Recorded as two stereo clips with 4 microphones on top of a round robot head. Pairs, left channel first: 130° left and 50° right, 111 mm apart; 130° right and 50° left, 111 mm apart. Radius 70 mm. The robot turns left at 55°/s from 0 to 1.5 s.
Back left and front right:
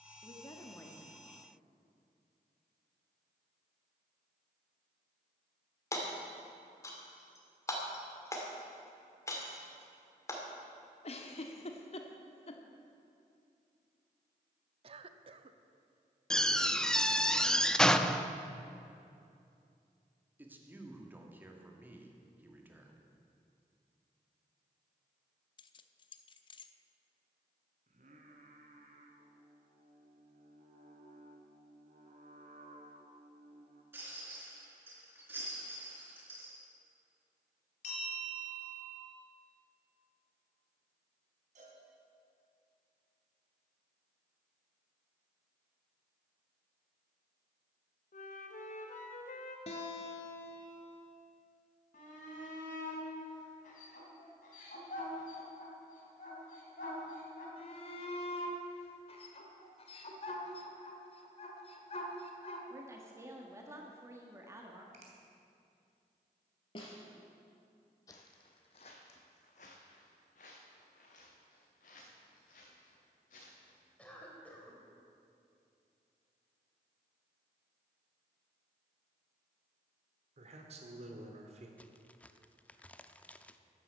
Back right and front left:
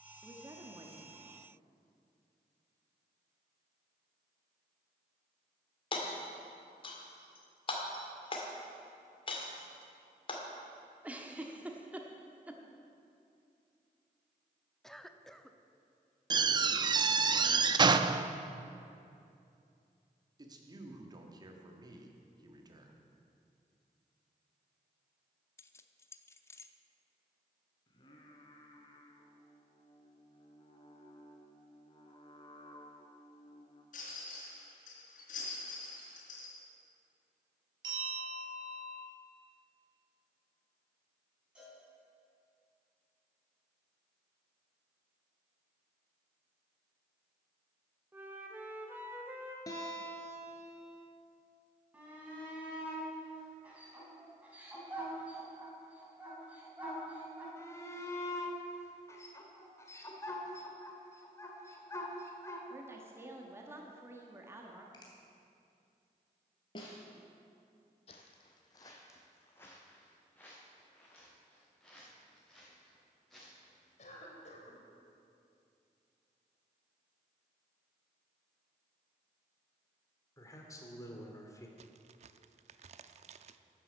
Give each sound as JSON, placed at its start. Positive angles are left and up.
{"t": 0.2, "sound": "a woman speaking", "azimuth_deg": 105, "distance_m": 1.2}
{"t": 5.9, "sound": "hammering", "azimuth_deg": -170, "distance_m": 1.9}
{"t": 11.0, "sound": "a giggle", "azimuth_deg": 125, "distance_m": 1.2}
{"t": 14.8, "sound": "a cough", "azimuth_deg": -45, "distance_m": 0.8}
{"t": 16.3, "sound": "a door slam", "azimuth_deg": 50, "distance_m": 0.6}
{"t": 20.4, "sound": "a man speaking", "azimuth_deg": 15, "distance_m": 1.7}
{"t": 25.6, "sound": "keys jangling", "azimuth_deg": 165, "distance_m": 0.6}
{"t": 27.9, "sound": "singing", "azimuth_deg": -80, "distance_m": 1.7}
{"t": 33.9, "sound": "a rattle", "azimuth_deg": -125, "distance_m": 4.0}
{"t": 37.8, "sound": "a bell", "azimuth_deg": 105, "distance_m": 4.0}
{"t": 41.5, "sound": "a cowbell", "azimuth_deg": -30, "distance_m": 5.0}
{"t": 48.1, "sound": "a flute", "azimuth_deg": 125, "distance_m": 1.3}
{"t": 49.7, "sound": "a guitar", "azimuth_deg": 165, "distance_m": 1.7}
{"t": 51.9, "sound": "a shout", "azimuth_deg": 130, "distance_m": 4.5}
{"t": 57.6, "sound": "a shout", "azimuth_deg": 165, "distance_m": 2.5}
{"t": 62.7, "sound": "a woman speaking", "azimuth_deg": -5, "distance_m": 1.4}
{"t": 64.9, "sound": "a finger snap", "azimuth_deg": -75, "distance_m": 2.5}
{"t": 66.8, "sound": "a snare drum", "azimuth_deg": 180, "distance_m": 2.5}
{"t": 68.1, "sound": "footsteps", "azimuth_deg": -170, "distance_m": 1.1}
{"t": 74.0, "sound": "a cough", "azimuth_deg": -150, "distance_m": 3.0}
{"t": 80.4, "sound": "a man speaking", "azimuth_deg": -70, "distance_m": 1.6}
{"t": 81.8, "sound": "a crack", "azimuth_deg": 50, "distance_m": 0.6}